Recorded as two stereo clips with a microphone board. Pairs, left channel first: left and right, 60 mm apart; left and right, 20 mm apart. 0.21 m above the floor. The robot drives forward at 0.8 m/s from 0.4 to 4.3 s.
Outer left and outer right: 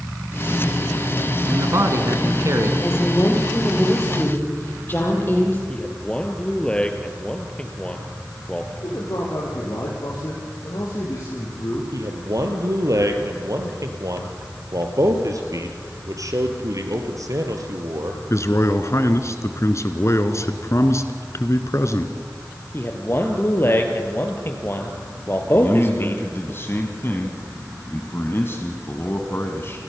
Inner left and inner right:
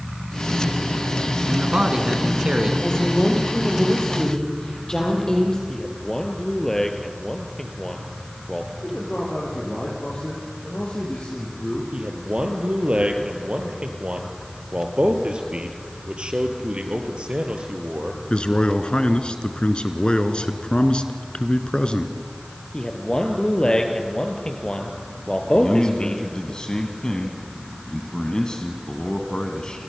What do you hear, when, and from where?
1.5 s a man speaking: 55° right (ahead or behind), 3 m
2.8 s a woman speaking: 40° left (ahead or behind), 7 m; by 5.6 s 35° left (ahead or behind), 7.5 m
5.7 s a man speaking: 20° left (ahead or behind), 3.5 m
8.8 s a man speaking: 70° left (ahead or behind), 6.5 m
11.9 s a man speaking: 65° right (ahead or behind), 4 m
18.3 s a man speaking: 55° left (ahead or behind), 2 m
22.7 s a man speaking: 40° left (ahead or behind), 4 m
25.5 s a man speaking: 40° left (ahead or behind), 2 m